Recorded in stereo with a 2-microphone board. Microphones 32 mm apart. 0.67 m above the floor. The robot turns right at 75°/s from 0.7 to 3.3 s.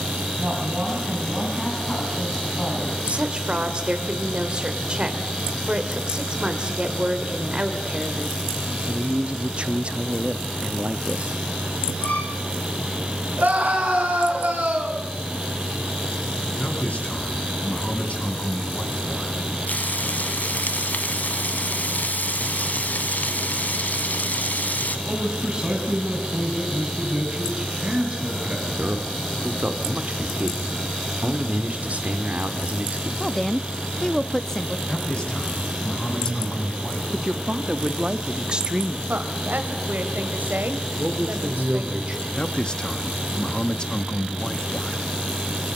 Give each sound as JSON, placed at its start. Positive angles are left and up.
{"t": 0.4, "sound": "a woman speaking", "azimuth_deg": -45, "distance_m": 5.5}
{"t": 3.0, "sound": "a woman speaking", "side_deg": -50, "distance_m": 3.0}
{"t": 8.9, "sound": "a man speaking", "side_deg": -40, "distance_m": 0.6}
{"t": 12.0, "sound": "a violin", "side_deg": 65, "distance_m": 9.5}
{"t": 13.4, "sound": "a scream", "side_deg": -65, "distance_m": 7.0}
{"t": 16.6, "sound": "a man speaking", "side_deg": 50, "distance_m": 7.0}
{"t": 19.7, "sound": "frying", "side_deg": 65, "distance_m": 1.1}
{"t": 25.1, "sound": "a man speaking", "side_deg": -30, "distance_m": 5.5}
{"t": 28.7, "sound": "a man speaking", "side_deg": -50, "distance_m": 1.9}
{"t": 33.2, "sound": "a woman speaking", "side_deg": 15, "distance_m": 0.6}
{"t": 34.9, "sound": "a man speaking", "side_deg": 30, "distance_m": 6.5}
{"t": 37.1, "sound": "a woman speaking", "side_deg": -30, "distance_m": 1.1}
{"t": 39.1, "sound": "a woman speaking", "side_deg": -70, "distance_m": 3.0}
{"t": 41.0, "sound": "a man speaking", "side_deg": -40, "distance_m": 2.5}
{"t": 42.4, "sound": "a man speaking", "side_deg": 30, "distance_m": 1.1}